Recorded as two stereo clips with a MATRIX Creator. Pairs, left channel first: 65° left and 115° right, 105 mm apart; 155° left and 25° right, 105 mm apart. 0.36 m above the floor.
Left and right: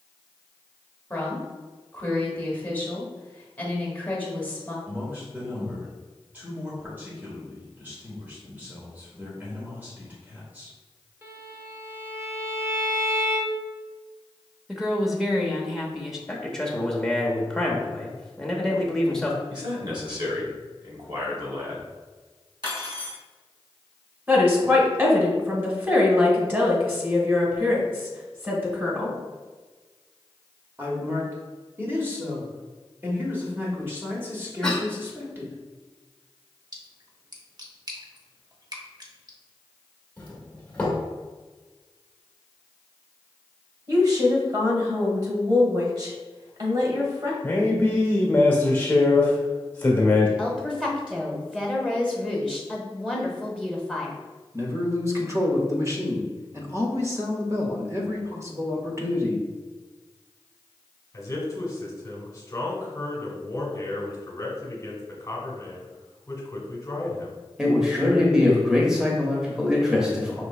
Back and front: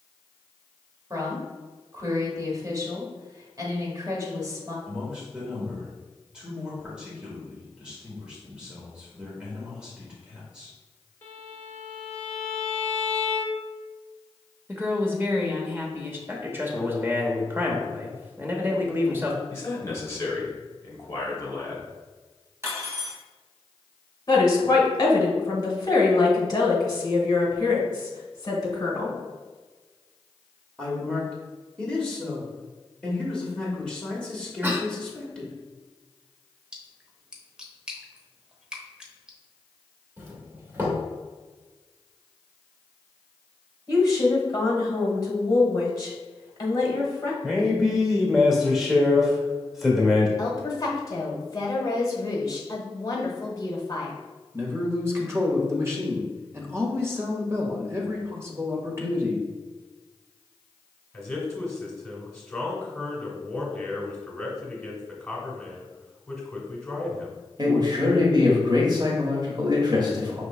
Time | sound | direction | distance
1.1 | a woman speaking | 5° left | 1.3 m
4.9 | a man speaking | 85° right | 1.4 m
11.2 | a violin | 150° right | 1.2 m
14.7 | a woman speaking | 30° right | 0.8 m
16.3 | a man speaking | 5° right | 0.8 m
19.5 | a man speaking | 145° right | 2.0 m
22.6 | cutlery clinking | 85° right | 1.5 m
24.3 | a woman speaking | 175° right | 1.5 m
30.8 | a man speaking | 135° right | 1.2 m
34.6 | a cough | 5° right | 0.8 m
36.7 | a splash | 100° right | 0.9 m
40.2 | a doorbell | 10° left | 1.2 m
43.9 | a woman speaking | 155° right | 1.6 m
47.4 | a man speaking | 55° left | 1.3 m
50.4 | a woman speaking | straight behind | 1.1 m
54.5 | a man speaking | 70° right | 1.1 m
61.1 | a man speaking | 85° left | 1.5 m
67.6 | a man speaking | 30° right | 1.1 m